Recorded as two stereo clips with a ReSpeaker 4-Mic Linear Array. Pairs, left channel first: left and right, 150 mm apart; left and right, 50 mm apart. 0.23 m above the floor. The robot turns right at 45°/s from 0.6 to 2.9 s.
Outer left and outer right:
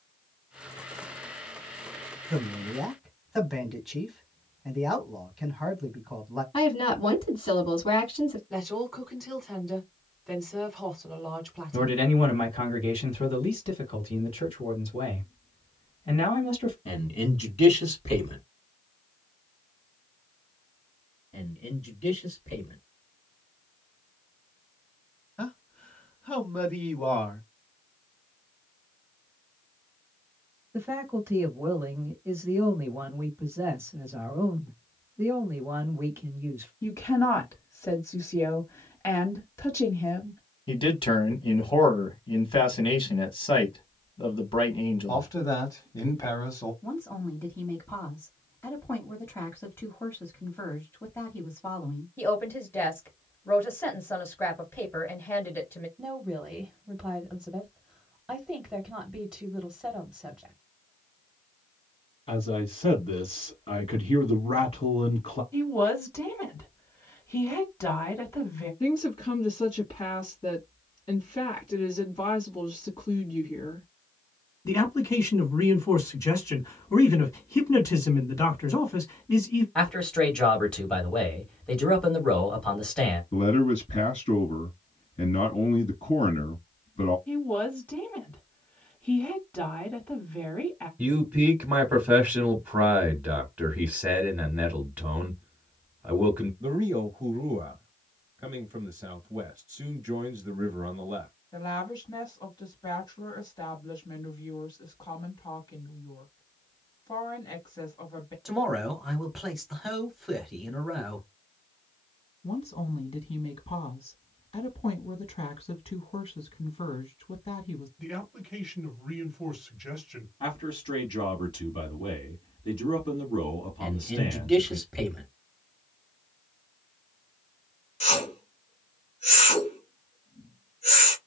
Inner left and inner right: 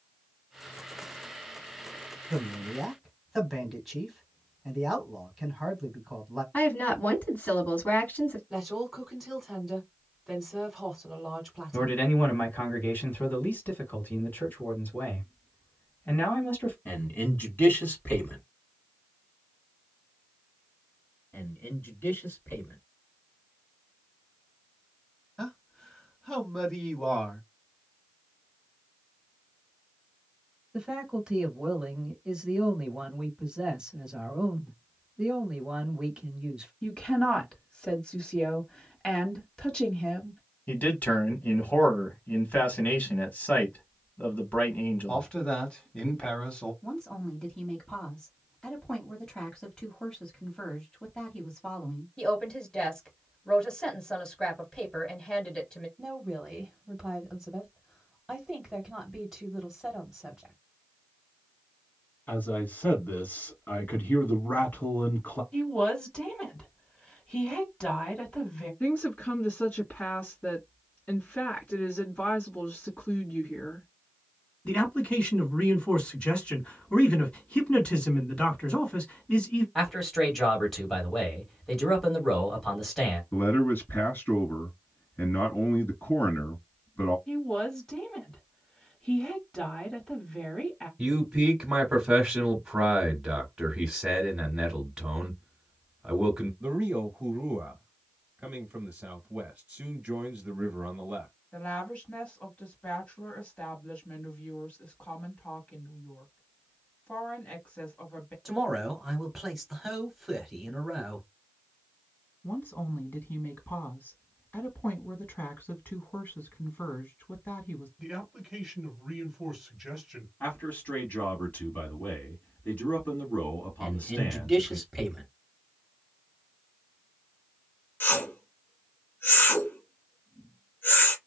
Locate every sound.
2.3 s a man speaking: 20° right (ahead or behind), 1.3 m; by 6.4 s centre (ahead or behind), 1.3 m
6.5 s a woman speaking: 40° left (ahead or behind), 2.0 m
8.5 s a woman speaking: centre (ahead or behind), 1.2 m
11.7 s a man speaking: 45° left (ahead or behind), 2.0 m
16.9 s a man speaking: 45° left (ahead or behind), 1.6 m
21.3 s a man speaking: 50° left (ahead or behind), 1.8 m
25.4 s a man speaking: 10° left (ahead or behind), 1.0 m
30.7 s a man speaking: 15° right (ahead or behind), 0.9 m
36.8 s a woman speaking: 20° left (ahead or behind), 1.2 m
40.7 s a man speaking: 35° left (ahead or behind), 1.3 m
45.1 s a man speaking: 25° left (ahead or behind), 1.1 m
46.8 s a woman speaking: 15° left (ahead or behind), 1.1 m
52.2 s a woman speaking: 15° left (ahead or behind), 1.3 m
56.0 s a woman speaking: 5° right (ahead or behind), 1.6 m
62.3 s a man speaking: 40° left (ahead or behind), 1.8 m
65.5 s a woman speaking: 20° left (ahead or behind), 1.5 m
68.8 s a woman speaking: 35° left (ahead or behind), 1.7 m
74.7 s a man speaking: 25° left (ahead or behind), 1.9 m
79.8 s a man speaking: 5° left (ahead or behind), 1.7 m
83.3 s a man speaking: 45° left (ahead or behind), 2 m
87.3 s a woman speaking: 15° left (ahead or behind), 1.1 m
91.0 s a man speaking: 10° right (ahead or behind), 1.0 m
96.6 s a man speaking: 20° right (ahead or behind), 1.0 m
101.5 s a woman speaking: 30° left (ahead or behind), 1.4 m
108.5 s a man speaking: centre (ahead or behind), 1.1 m
112.4 s a woman speaking: 45° left (ahead or behind), 2.0 m
118.0 s a man speaking: 5° right (ahead or behind), 1.5 m
120.4 s a man speaking: 35° left (ahead or behind), 2 m
123.8 s a man speaking: centre (ahead or behind), 1.0 m
128.0 s a whoosh: 50° left (ahead or behind), 1.4 m